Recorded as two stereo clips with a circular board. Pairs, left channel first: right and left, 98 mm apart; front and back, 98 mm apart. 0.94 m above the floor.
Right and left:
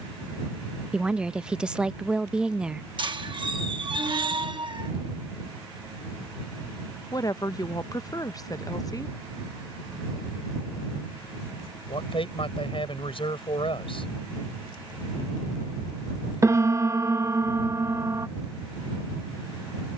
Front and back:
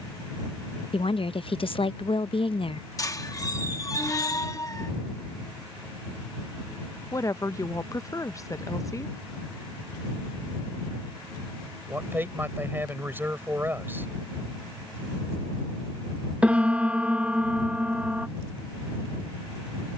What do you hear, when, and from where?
0.9 s a woman speaking: 10° left
3.0 s a squeak: 55° left
7.1 s a woman speaking: 50° right
11.9 s a man speaking: 110° right
16.4 s a piano: 115° left